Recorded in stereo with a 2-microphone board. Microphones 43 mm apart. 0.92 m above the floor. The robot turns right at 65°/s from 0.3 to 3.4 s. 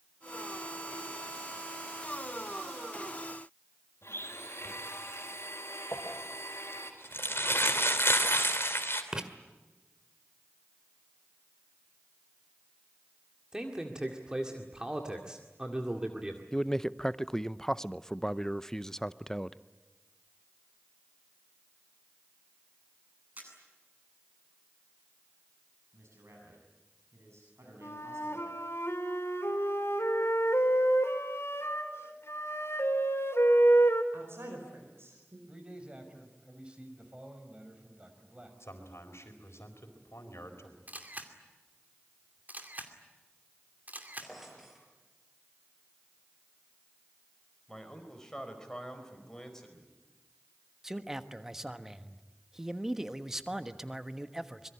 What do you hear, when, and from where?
4.0 s a blender: 70° left (ahead or behind), 5 m
5.9 s crumpling: 60° left (ahead or behind), 2.5 m
9.1 s writing: 15° right (ahead or behind), 1.7 m
13.5 s a man speaking: 15° right (ahead or behind), 2.0 m
16.5 s a man speaking: 10° left (ahead or behind), 0.5 m
23.4 s a camera shutter: 40° right (ahead or behind), 8.5 m
25.9 s a man speaking: 85° right, 7.5 m
27.8 s a flute: 70° left (ahead or behind), 4 m
34.1 s a woman speaking: 65° right (ahead or behind), 4.5 m
35.5 s a man speaking: 20° right (ahead or behind), 5.5 m
38.6 s a man speaking: 80° left, 4.5 m
40.9 s a camera shutter: 40° right (ahead or behind), 2.5 m
44.2 s a drawer: centre (ahead or behind), 6 m
47.7 s a man speaking: 15° left (ahead or behind), 4.5 m
50.8 s a man speaking: 10° right (ahead or behind), 1.3 m